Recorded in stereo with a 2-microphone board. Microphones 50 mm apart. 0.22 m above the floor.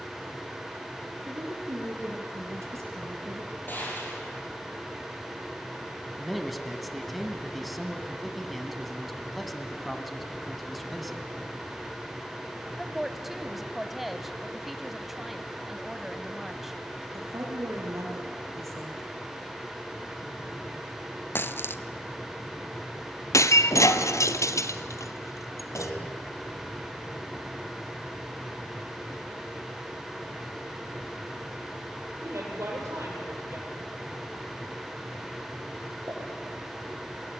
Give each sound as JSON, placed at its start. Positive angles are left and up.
{"t": 1.3, "sound": "a woman speaking", "side_deg": -70, "distance_m": 4.5}
{"t": 3.7, "sound": "a gunshot", "side_deg": 40, "distance_m": 6.0}
{"t": 6.2, "sound": "a man speaking", "side_deg": 0, "distance_m": 2.0}
{"t": 12.8, "sound": "a woman speaking", "side_deg": -5, "distance_m": 1.2}
{"t": 17.1, "sound": "a woman speaking", "side_deg": -80, "distance_m": 5.5}
{"t": 21.4, "sound": "a dropped coin", "side_deg": 50, "distance_m": 0.7}
{"t": 23.3, "sound": "breaking glass", "side_deg": 90, "distance_m": 1.0}
{"t": 25.8, "sound": "a clunk", "side_deg": 65, "distance_m": 5.5}
{"t": 32.2, "sound": "a woman speaking", "side_deg": -75, "distance_m": 7.0}
{"t": 36.1, "sound": "a pop", "side_deg": -50, "distance_m": 8.0}